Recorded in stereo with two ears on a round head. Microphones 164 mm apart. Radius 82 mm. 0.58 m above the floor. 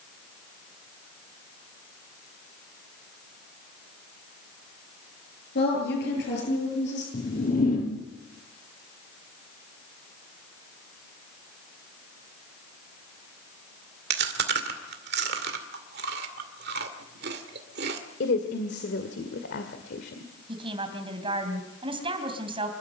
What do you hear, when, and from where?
5.5 s a woman speaking: 60° left (ahead or behind), 9 m; by 7.0 s 70° left (ahead or behind), 11 m
7.1 s a whoosh: 45° left (ahead or behind), 5 m
14.1 s chewing: 60° right (ahead or behind), 2 m
18.2 s a woman speaking: 65° left (ahead or behind), 2.0 m
20.5 s a woman speaking: 30° right (ahead or behind), 3.5 m